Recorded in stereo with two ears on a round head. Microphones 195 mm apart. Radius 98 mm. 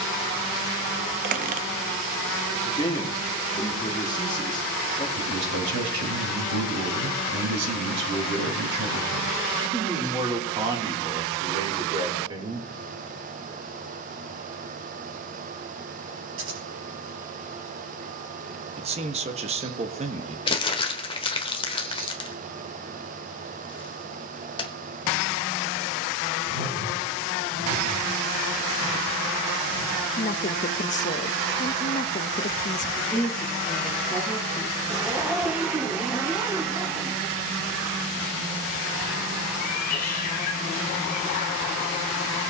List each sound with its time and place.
1.2 s a squeak: 40° right (ahead or behind), 0.7 m
2.6 s a man speaking: 20° left (ahead or behind), 1.5 m
5.2 s a man speaking: 80° right, 4 m
9.6 s a man speaking: 25° right (ahead or behind), 2.5 m
16.4 s scissors: 60° right (ahead or behind), 5 m
18.8 s a man speaking: 30° right (ahead or behind), 1.1 m
20.5 s crumpling: 25° left (ahead or behind), 1.1 m
26.4 s a whoosh: 80° right, 5 m
30.2 s a woman speaking: 35° left (ahead or behind), 0.5 m
33.0 s a woman speaking: centre (ahead or behind), 3.5 m
34.9 s a zipper: 10° right (ahead or behind), 1.4 m
39.6 s a cat meowing: 40° left (ahead or behind), 1.1 m